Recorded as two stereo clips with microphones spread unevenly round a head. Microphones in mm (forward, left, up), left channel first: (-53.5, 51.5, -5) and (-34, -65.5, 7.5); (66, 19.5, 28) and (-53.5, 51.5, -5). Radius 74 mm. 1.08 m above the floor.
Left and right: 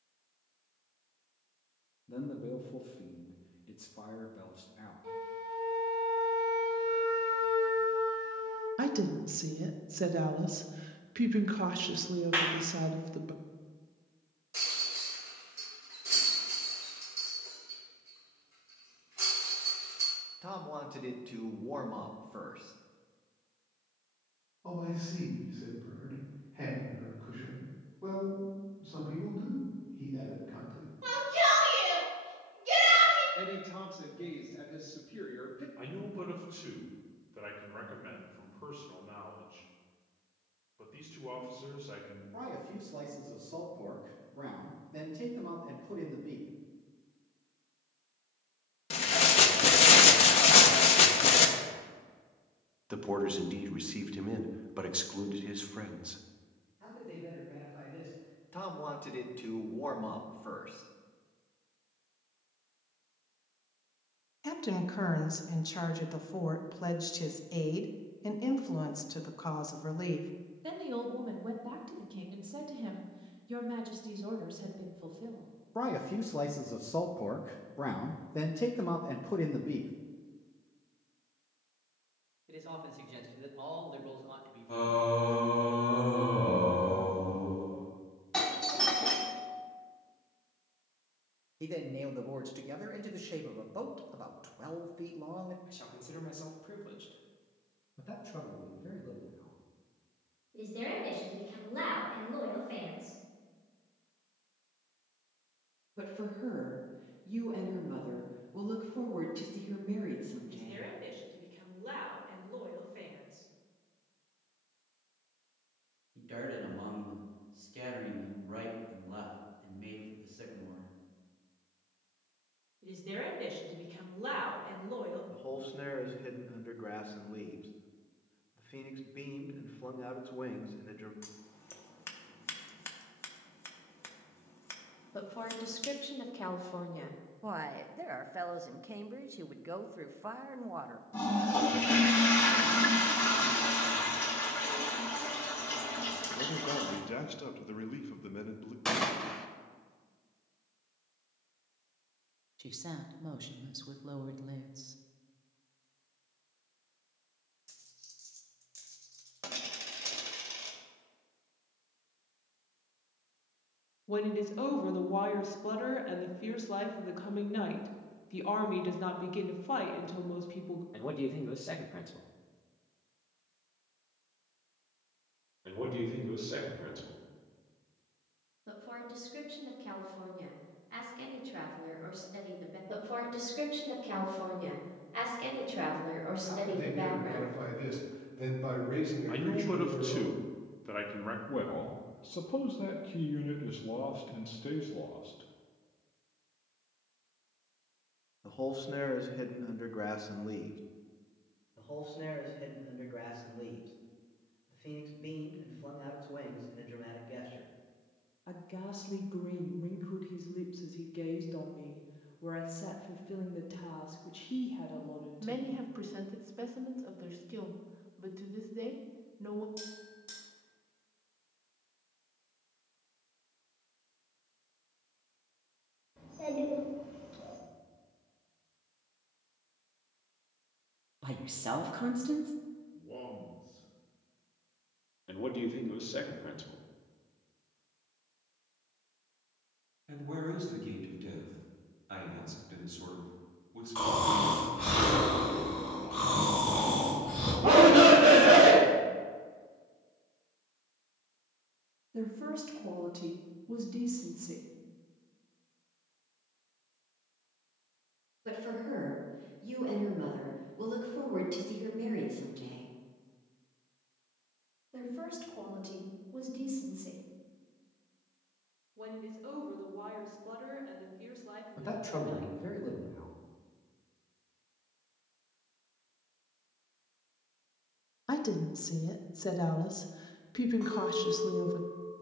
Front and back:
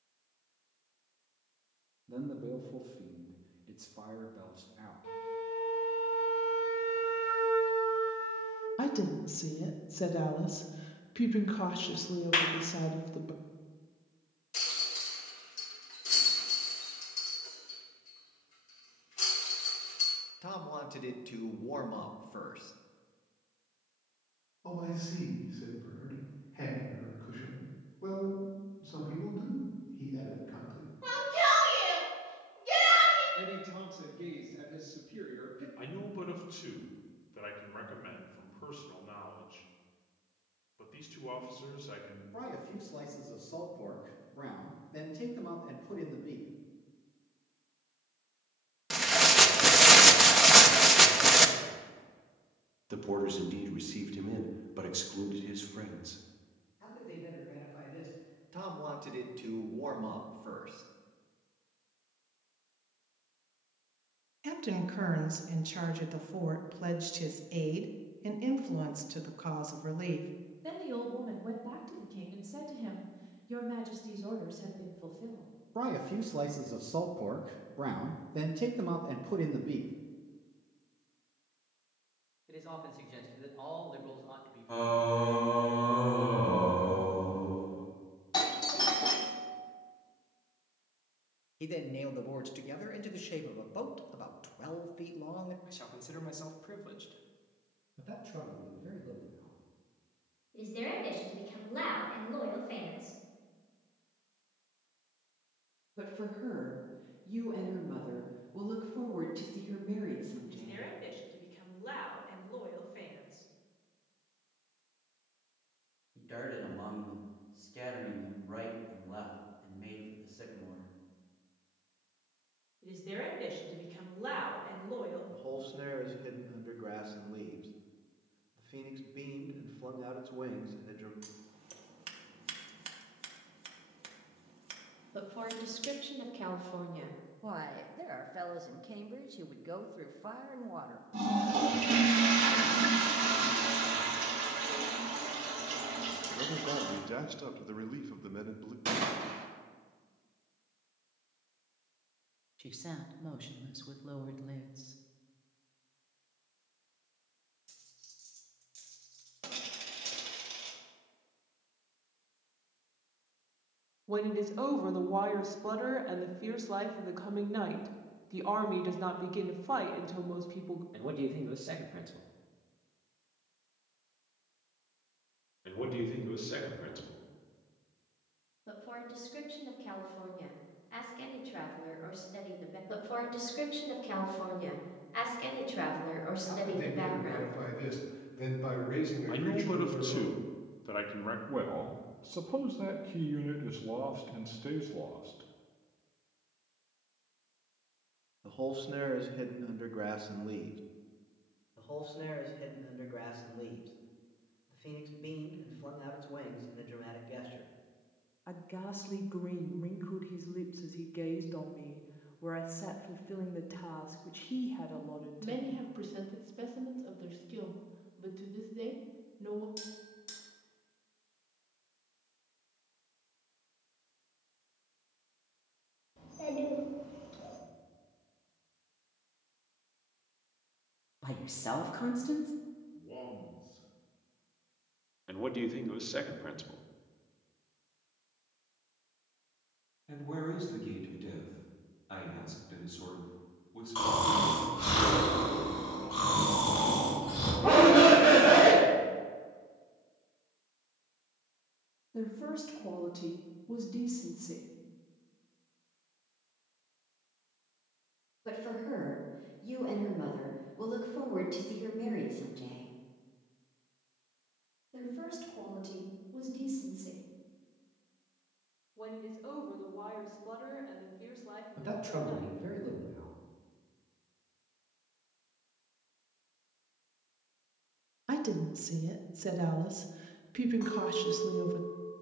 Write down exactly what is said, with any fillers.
Then the baleful fiend its fire belched out. I didn't see it, said Alice, peeping cautiously over the side of the boat. Tom wanted it to warm up first. Oh, I see, said Bernard, handing her a cushion. Well, some people do, he added kindly. I'll kill you! Get off me! Eddie Thompson gazed at his superior. I know but of two that I can recommend from personal knowledge. But these two officers I can... Fry a few slices of salt pork, brown, then take them out and put in the beef. The porters indeed received him in, but excluded his friends. How could they better gratify this? Tom wanted it to warm up first. Captain Kearns, in charge of the fort, pledged his aid and influence to the cause of relief. Then the old woman went back to the king and said to him, "Your Majesty's orders have been fulfilled." Fry a few slices of salt pork, brown, then take them out and put in the beef. It is often suggested that all liberals ought to be... Oh. He then nailed the boards together into the shape of a boat about twelve feet long. I shall consider myself privileged. But that troubled me very little now. It is their ambition to become loud and loyal fans. But for her, you and her mother will look forward to see her married someday. It is their ambition to become loud and loyal fans. He darted among them, scattering right and left, and made for the sycamore. It is their ambition to become loud and loyal. The whole snare is hidden under grass and leaves. The phoenix beamed and flung out its wings in a direction. But for a description of California... Why, there are fellows in Cambridge who would go through fire and water. Colonel Darby dashed up to the relief of the men in blue. She sat motionless with lowered lids. When it is over, the wires splutter and the fierce life of the coming night. The army does not begin to fight until most people... And what do you think of the second principle? And what do you think of the second principle? But for a description of California, ask any traveler or study the back. But for a description of California, ask any traveler or study the background. How could they better gratify this than by raising a I know but of two that I can rec... Well, suppose that key unit is lost and stays lost. The whole snare is hidden under grass and leaves. The whole snare is hidden under grass and leaves. The phoenix beamed and flung out its wings in a dramatic gesture. A ghastly grin wrinkled his lips as he gazed on me, where I sat fulfilling the task which he had allotted to Many me. have presented specimens of their skill, but to this day, no one... Salut. By yourself, Constance? Wands. And what do you think of the second principle? And where is the gate of death? I asked in a sort of whisper. Their first quality was decency. But for her, you and her mother will look forward to see her married someday. Their first quality was decency. When it is over, the wires splutter and the fierce life of but the that troubled night. me very little now. I didn't see it, said Alice, peeping cautiously over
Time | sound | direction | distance
2.1 | a man speaking | 130° left | 0.7 m
5.0 | a flute | 20° right | 0.8 m
8.8 | a woman speaking | 70° right | 0.6 m
12.3 | a clap | straight ahead | 0.7 m
14.5 | a rattle | 10° right | 1.6 m
20.4 | a man speaking | 5° left | 0.7 m
24.6 | a man speaking | straight ahead | 3 m
31.0 | a shout | 105° right | 1.8 m
33.4 | a woman speaking | 175° left | 1.7 m
35.8 | a man speaking | 5° right | 1.4 m
42.3 | a man speaking | 40° right | 1.8 m
48.9 | tearing paper | 85° left | 0.6 m
52.9 | a man speaking | 165° right | 0.9 m
56.8 | a man speaking | 5° right | 3 m
58.5 | a man speaking | 175° left | 1.5 m
64.4 | a woman speaking | 160° left | 0.8 m
70.6 | a woman speaking | 130° right | 1.2 m
75.8 | a man speaking | 160° left | 0.5 m
82.5 | a man speaking | 110° right | 1.2 m
84.7 | singing | 55° left | 1.5 m
88.3 | a doorbell | 30° left | 0.8 m
91.6 | a man speaking | 15° right | 0.6 m
95.7 | a man speaking | 45° left | 1.0 m
98.0 | a man speaking | 165° left | 3 m
100.5 | a woman speaking | 10° right | 2 m
106.0 | a woman speaking | 135° right | 3 m
110.4 | a woman speaking | 40° right | 1.8 m
116.2 | a man speaking | 90° right | 2.5 m
122.8 | a woman speaking | 115° right | 1.6 m
125.3 | a man speaking | 165° left | 1.0 m
131.2 | scissors | 165° left | 0.9 m
135.1 | a woman speaking | 160° left | 1.1 m
137.4 | a woman speaking | 150° right | 0.6 m
141.1 | a toilet flushing | 165° left | 2.5 m
146.3 | a man speaking | 120° left | 0.6 m
148.8 | a gunshot | 170° right | 1.0 m
152.6 | a woman speaking | 130° right | 0.6 m
157.7 | a dropped coin | 140° right | 1.4 m
164.1 | a woman speaking | 110° left | 0.8 m
170.9 | a man speaking | 170° left | 0.6 m
175.7 | a man speaking | 20° right | 1.4 m
178.7 | a woman speaking | 60° right | 1.7 m
182.9 | a woman speaking | 35° right | 1.9 m
186.4 | a man speaking | 20° right | 2 m
189.3 | a man speaking | 30° left | 0.7 m
191.5 | a man speaking | 115° left | 0.7 m
198.4 | a man speaking | 150° left | 0.7 m
201.8 | a man speaking | 35° left | 1.6 m
208.5 | a woman speaking | 65° left | 0.8 m
215.4 | a woman speaking | 150° right | 1.2 m
219.8 | a bell | 5° right | 2.5 m
226.2 | a child speaking | 5° left | 2 m
231.2 | a woman speaking | 80° right | 0.6 m
232.9 | a man speaking | 25° left | 3 m
235.3 | a man speaking | 80° left | 0.8 m
240.1 | a man speaking | 70° right | 1.9 m
243.9 | snoring | 15° left | 3 m
247.6 | a shout | 110° right | 1.1 m
252.1 | a woman speaking | 80° right | 1.7 m
258.4 | a woman speaking | 80° right | 2.5 m
264.9 | a woman speaking | 155° right | 2.5 m
269.0 | a woman speaking | 80° right | 1.5 m
271.8 | a man speaking | 160° left | 1.6 m
278.3 | a woman speaking | 155° left | 0.8 m
280.8 | a clink | 10° left | 2.5 m